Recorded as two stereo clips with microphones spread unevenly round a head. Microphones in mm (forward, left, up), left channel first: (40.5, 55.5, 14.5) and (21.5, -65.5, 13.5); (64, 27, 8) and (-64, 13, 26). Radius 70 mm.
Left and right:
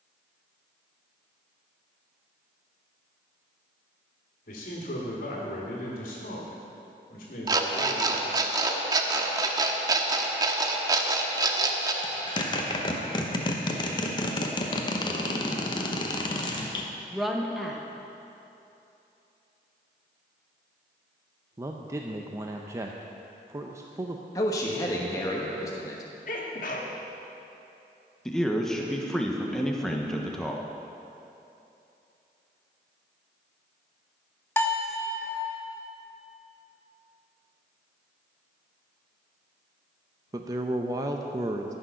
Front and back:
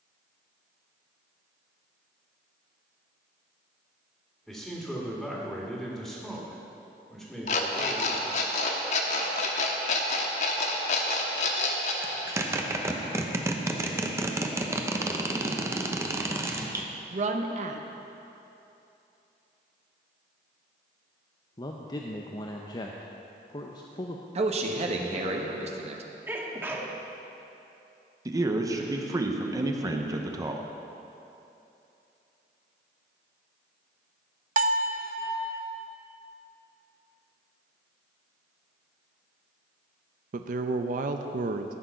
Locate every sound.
4.5 s a man speaking: 95° left, 2 m
7.5 s an alarm clock: 40° right, 1.0 m
12.0 s a zipper: 115° left, 0.9 m
17.1 s a woman speaking: 175° left, 1.0 m
21.6 s a man speaking: 40° right, 0.6 m
24.4 s a man speaking: 145° left, 1.1 m
26.3 s a sneeze: 110° left, 1.6 m
28.2 s a man speaking: 160° left, 0.9 m
34.6 s a bell: 155° left, 1.2 m
40.3 s a man speaking: 160° right, 0.5 m